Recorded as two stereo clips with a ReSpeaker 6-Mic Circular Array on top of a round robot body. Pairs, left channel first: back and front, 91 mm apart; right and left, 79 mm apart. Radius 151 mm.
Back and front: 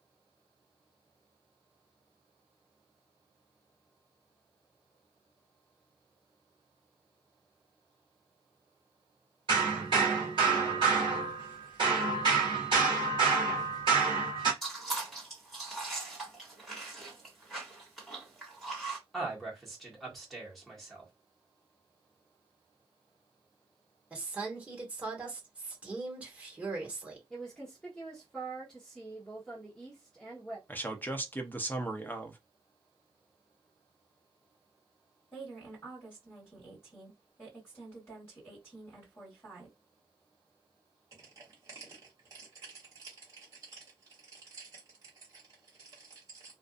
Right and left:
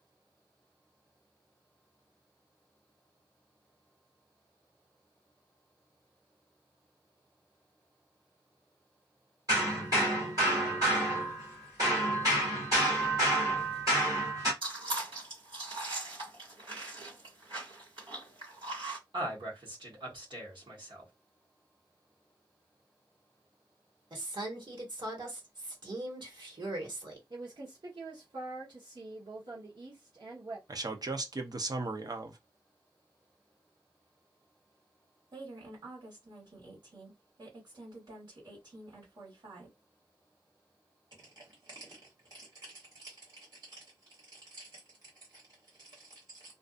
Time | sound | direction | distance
9.5 | hammering | 40° left | 1.0 m
14.6 | chewing | 90° left | 1.8 m
19.1 | a man speaking | 90° left | 1.4 m
24.1 | a woman speaking | 75° left | 1.3 m
27.3 | a woman speaking | 95° left | 1.1 m
30.7 | a man speaking | 115° left | 0.7 m
35.3 | a woman speaking | 115° left | 1.6 m
41.1 | crushing | 50° left | 1.2 m